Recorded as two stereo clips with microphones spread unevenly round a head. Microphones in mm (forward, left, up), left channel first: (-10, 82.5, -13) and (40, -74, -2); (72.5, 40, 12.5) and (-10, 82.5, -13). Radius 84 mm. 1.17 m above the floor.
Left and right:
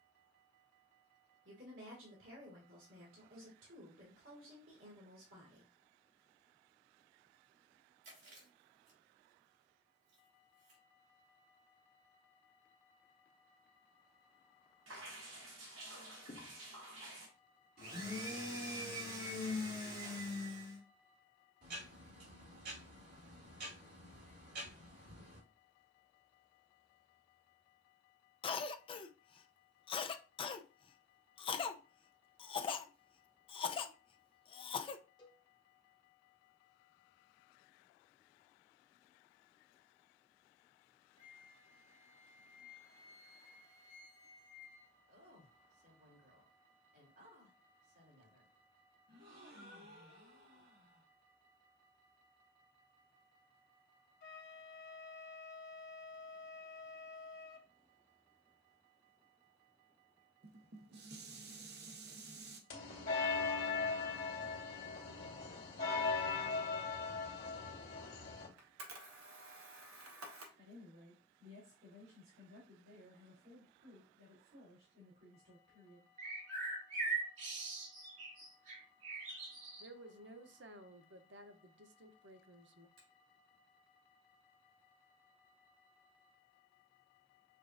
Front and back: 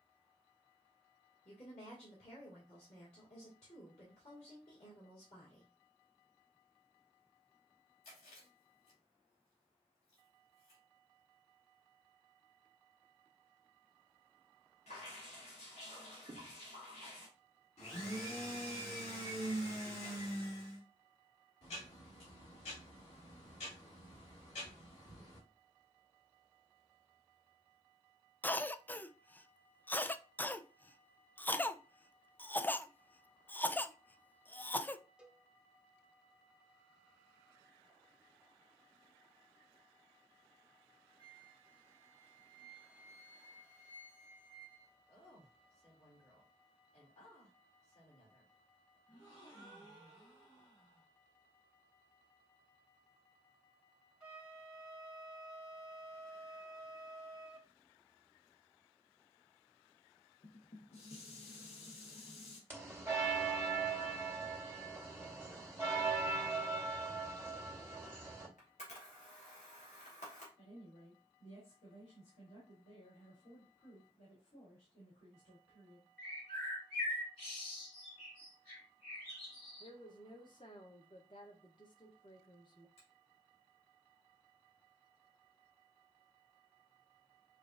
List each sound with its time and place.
1.4 s a woman speaking: 65° right, 1.8 m
8.0 s chewing: 50° right, 3 m
14.9 s dripping: 60° right, 1.2 m
16.3 s a thud: 120° left, 1.1 m
17.8 s a blender: 45° right, 3.5 m
21.6 s ticking: 45° right, 3 m
28.4 s a cough: 50° left, 0.5 m
35.2 s a cowbell: 60° left, 1.1 m
41.2 s a flute: 120° left, 1.1 m
45.1 s a woman speaking: 45° right, 2.5 m
49.1 s a gasp: 85° right, 2.5 m
54.2 s a flute: 70° left, 1.7 m
60.4 s dishes clattering: 50° right, 0.8 m
62.7 s a bell: 80° left, 1.8 m
68.6 s a camera shutter: 75° right, 0.9 m
70.6 s a woman speaking: 45° right, 2.5 m
76.2 s a bird: 80° right, 2.5 m
79.8 s a woman speaking: 90° right, 0.6 m
83.0 s a finger snap: 70° right, 3.5 m